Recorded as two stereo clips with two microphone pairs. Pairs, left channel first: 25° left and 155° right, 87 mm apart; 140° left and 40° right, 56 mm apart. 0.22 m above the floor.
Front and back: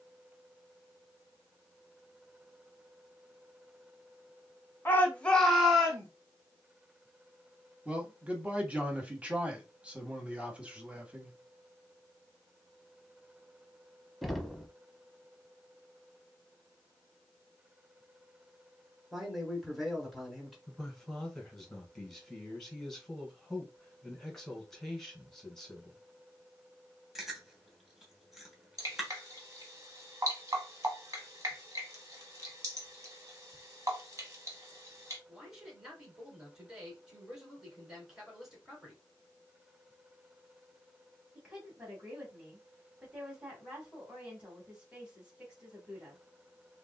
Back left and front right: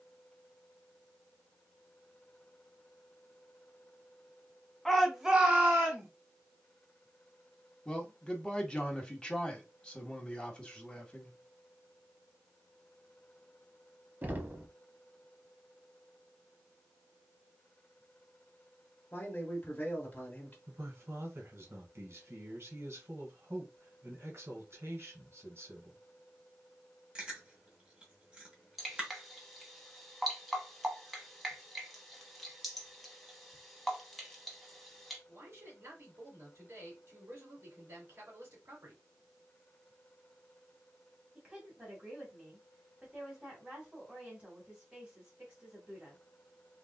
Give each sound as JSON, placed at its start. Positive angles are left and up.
{"t": 4.8, "sound": "a shout", "azimuth_deg": 65, "distance_m": 1.1}
{"t": 7.8, "sound": "a man speaking", "azimuth_deg": 165, "distance_m": 1.0}
{"t": 14.2, "sound": "knocking", "azimuth_deg": -65, "distance_m": 0.8}
{"t": 19.1, "sound": "a man speaking", "azimuth_deg": 115, "distance_m": 1.1}
{"t": 20.7, "sound": "a man speaking", "azimuth_deg": -60, "distance_m": 1.7}
{"t": 27.1, "sound": "chewing", "azimuth_deg": -75, "distance_m": 1.3}
{"t": 28.8, "sound": "dripping", "azimuth_deg": -125, "distance_m": 1.0}
{"t": 35.3, "sound": "a man speaking", "azimuth_deg": -70, "distance_m": 2.5}
{"t": 41.4, "sound": "a woman speaking", "azimuth_deg": -90, "distance_m": 1.7}